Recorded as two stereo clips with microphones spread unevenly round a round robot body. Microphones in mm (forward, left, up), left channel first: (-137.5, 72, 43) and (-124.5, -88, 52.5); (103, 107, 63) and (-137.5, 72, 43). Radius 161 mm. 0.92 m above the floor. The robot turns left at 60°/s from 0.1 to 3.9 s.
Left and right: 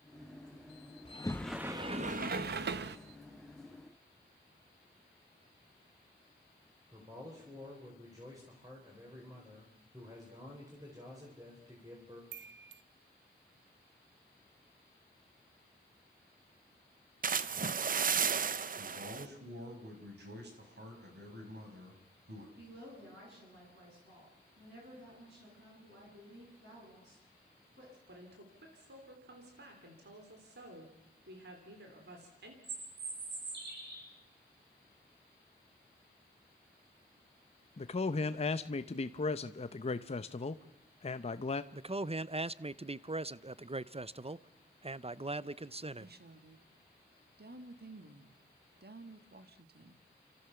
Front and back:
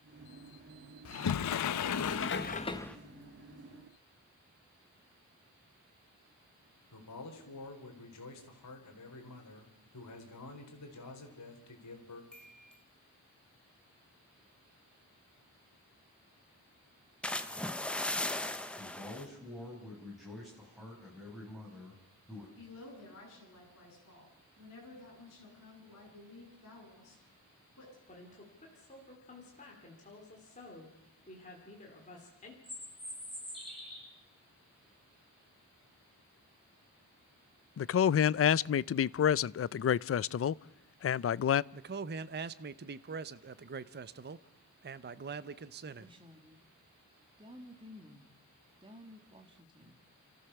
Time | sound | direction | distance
1.1 | a sliding door | 35° left | 0.7 m
6.9 | a man speaking | 10° right | 4 m
12.3 | a chime | 80° right | 0.7 m
17.2 | a splash | 80° right | 0.8 m
18.8 | a man speaking | 80° right | 5.5 m
22.6 | a woman speaking | 40° right | 10 m
28.1 | a woman speaking | 60° right | 3.5 m
32.6 | a bird | 80° right | 6.5 m
37.8 | a man speaking | 45° left | 0.5 m
41.7 | a man speaking | 135° right | 0.8 m
46.0 | a woman speaking | 100° right | 1.7 m